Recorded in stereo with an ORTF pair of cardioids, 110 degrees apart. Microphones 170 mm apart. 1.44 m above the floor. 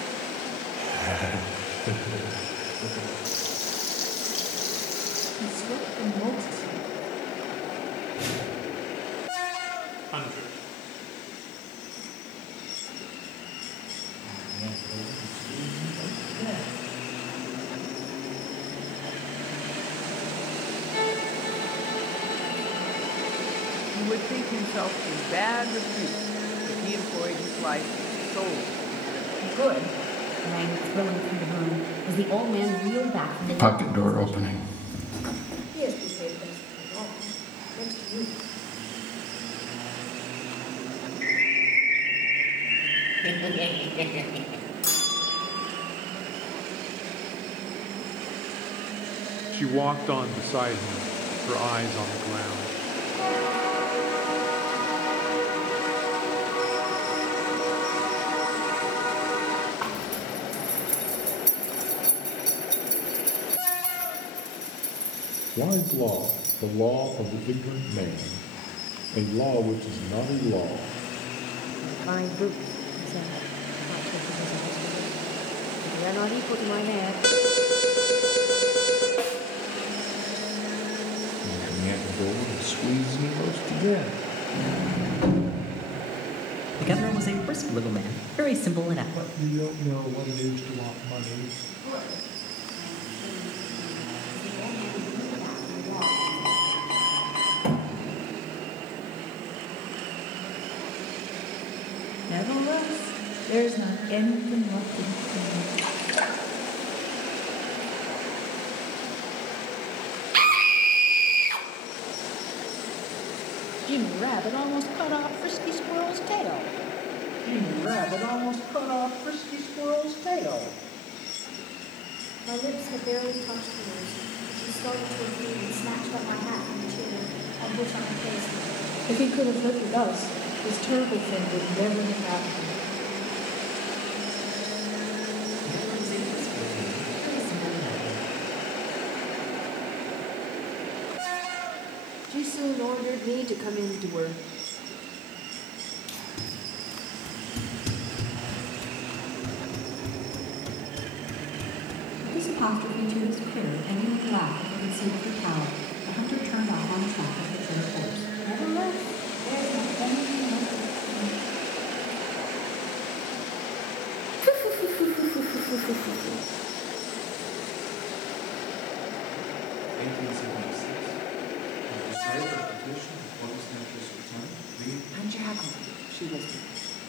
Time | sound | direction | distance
0.8 | laughter | 40° right | 0.7 m
3.2 | frying | 35° left | 1.1 m
5.4 | a woman speaking | 55° left | 1.7 m
8.2 | a whoosh | 65° left | 2.5 m
10.1 | a man speaking | 30° right | 0.9 m
14.2 | a man speaking | 45° left | 2 m
20.9 | a violin | 60° left | 2.5 m
23.9 | a man speaking | 5° left | 0.6 m
29.4 | a woman speaking | 5° right | 1.2 m
33.4 | a sliding door | 10° left | 0.6 m
35.7 | a woman speaking | 20° left | 1.9 m
41.2 | a bird | 10° left | 1.6 m
43.2 | laughter | 55° left | 2 m
44.8 | a bell | 20° left | 1.4 m
49.5 | a man speaking | 10° right | 0.6 m
52.9 | a bell | 10° left | 1.3 m
59.8 | a zipper | 5° left | 1.5 m
65.6 | a man speaking | 55° left | 0.9 m
71.8 | a woman speaking | 60° left | 0.6 m
77.2 | an alarm | 70° left | 3 m
79.2 | a snare drum | 10° left | 1.1 m
81.4 | a man speaking | 40° left | 0.5 m
84.5 | a sliding door | 65° left | 3 m
86.8 | a man speaking | straight ahead | 1.4 m
89.1 | a man speaking | 65° right | 0.8 m
91.7 | a woman speaking | 65° left | 2.5 m
96.0 | an alarm clock | 55° left | 2.5 m
97.6 | a thud | 60° left | 2.5 m
102.3 | a woman speaking | 50° left | 0.9 m
105.7 | dripping | 40° left | 0.8 m
110.3 | a scream | 55° right | 0.6 m
113.9 | a woman speaking | 30° left | 0.6 m
117.4 | a woman speaking | 25° left | 1.4 m
122.5 | a woman speaking | 55° left | 2 m
129.1 | a woman speaking | 35° left | 1.8 m
135.6 | a man speaking | 60° left | 2.5 m
142.3 | a woman speaking | 30° right | 0.7 m
146.1 | tape being pulled | 40° left | 1.9 m
152.2 | a woman speaking | 50° left | 2.5 m
158.4 | a woman speaking | 15° left | 1.3 m
164.4 | laughter | 50° left | 1.3 m
169.9 | a man speaking | 70° left | 2.5 m
175.1 | a woman speaking | 15° left | 1.1 m